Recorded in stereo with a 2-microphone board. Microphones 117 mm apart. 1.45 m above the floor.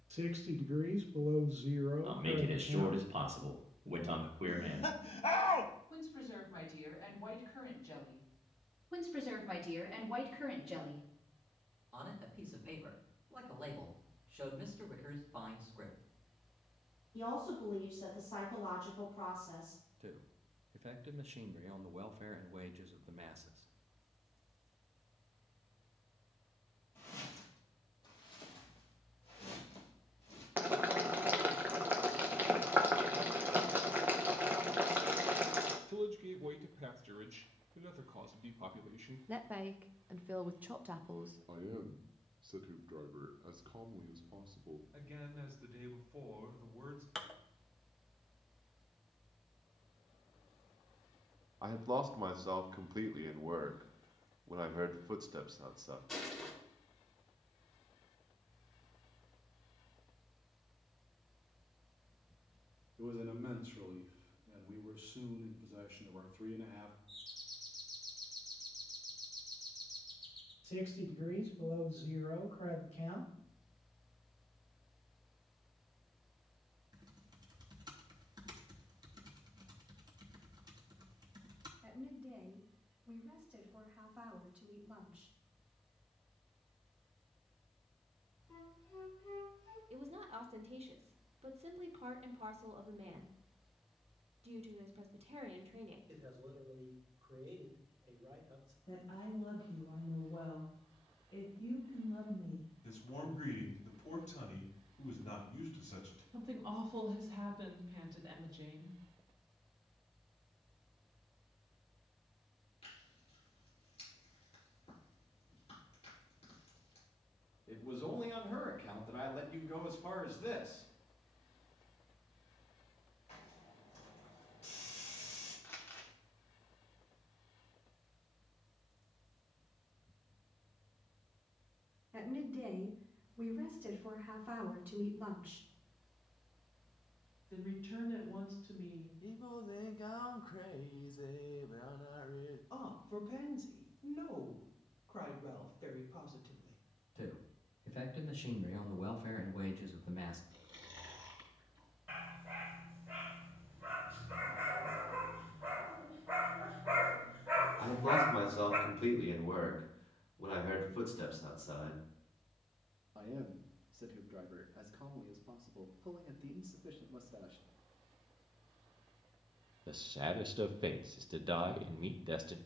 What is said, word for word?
sixty degrees below zero. I'll make it as short as possible, went on the queer man. Ow! Quince preserve, my dear, and white currant jelly. Quince preserve, my dear, and white currant jelly. On it, a piece of paper, like a label, showed Mister Wicker's fine script. He also believes that the psychological process two. Effective machinery on the welfare and wages of the masses. Tillage gave way to pasturage, another cause of depopulation. Let bake and fill with chopped apples. I am, said Hoopdriver, as calmly as possible. Again, as the day before, the words... I had lost myself completely in work when I heard footsteps outside. It was an immense relief, and we were soon in possession of our three and a half... sixty degrees below zero, cried the Count. At midday, we rested for a half hour to eat lunch. It was not ostentatious, but simply part and parcel of the man, due to his Presbyterian training. It has literally created a right-up... That I love you, I know well. If you can love me... This warm greeting to the poor tunny, who was not used to such... Something awful has happened, panted Emma Jane. It was only on her account that I let you go as far as this. At midday, we rested for a half hour to eat lunch. Then return at once to me. People think I'm crazy, but I'm not really... Ah, for Pansy, no, cried Ralph very positively. Two. Effective machinery on the welfare and wages of the masses. I had lost myself completely in work when I heard footsteps outside. I am, said Hoopdriver, as calmly as possible, pulling at the insufficient mustache. The saddest of fates is to die and meet destiny.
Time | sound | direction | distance
0.1 | a man speaking | 70° right (ahead or behind) | 1.2 m
2.0 | a man speaking | 70° right (ahead or behind) | 1.0 m
4.5 | laughter | 55° left (ahead or behind) | 0.7 m
5.9 | a woman speaking | 30° left (ahead or behind) | 3.5 m
8.9 | a woman speaking | centre (ahead or behind) | 2 m
11.9 | a man speaking | 15° right (ahead or behind) | 2 m
17.1 | a woman speaking | 70° left (ahead or behind) | 3.5 m
20.0 | a man speaking | 70° right (ahead or behind) | 0.7 m
26.9 | footsteps | 20° left (ahead or behind) | 2.5 m
30.6 | boiling | 15° right (ahead or behind) | 0.6 m
35.9 | a man speaking | 70° right (ahead or behind) | 0.6 m
39.3 | a woman speaking | 15° right (ahead or behind) | 0.6 m
41.5 | a man speaking | 40° right (ahead or behind) | 0.6 m
44.9 | a man speaking | 20° right (ahead or behind) | 1.5 m
47.1 | dishes clattering | 5° left (ahead or behind) | 0.7 m
51.6 | a man speaking | 35° right (ahead or behind) | 0.6 m
56.1 | crushing | 5° left (ahead or behind) | 2.5 m
63.0 | a man speaking | 25° right (ahead or behind) | 1.9 m
67.1 | a doorbell | centre (ahead or behind) | 1.3 m
70.6 | a man speaking | 75° left (ahead or behind) | 3 m
76.9 | typing on a keyboard | 35° right (ahead or behind) | 1.0 m
81.8 | a woman speaking | 10° right (ahead or behind) | 2.5 m
88.5 | a flute | 30° left (ahead or behind) | 2.5 m
89.9 | a woman speaking | 65° right (ahead or behind) | 1.1 m
96.1 | a man speaking | 35° right (ahead or behind) | 2.5 m
98.9 | a woman speaking | 45° left (ahead or behind) | 3 m
102.8 | a man speaking | 85° left | 2.5 m
106.3 | a woman speaking | 35° right (ahead or behind) | 1.8 m
112.8 | tearing paper | 55° left (ahead or behind) | 3.5 m
117.7 | a man speaking | 20° left (ahead or behind) | 2.0 m
123.3 | a hiss | 80° left | 3.5 m
125.6 | crumpling | 20° left (ahead or behind) | 1.1 m
132.1 | a woman speaking | 15° right (ahead or behind) | 1.9 m
137.5 | a woman speaking | 15° left (ahead or behind) | 3 m
139.2 | singing | 40° left (ahead or behind) | 0.5 m
142.7 | a woman speaking | 40° left (ahead or behind) | 3 m
147.2 | a man speaking | 85° left | 1.8 m
150.5 | chewing | 40° right (ahead or behind) | 3 m
152.1 | a dog barking | 20° right (ahead or behind) | 2.5 m
157.8 | a man speaking | 70° left (ahead or behind) | 3 m
163.2 | a man speaking | 45° right (ahead or behind) | 1.4 m
169.9 | a man speaking | 40° right (ahead or behind) | 0.6 m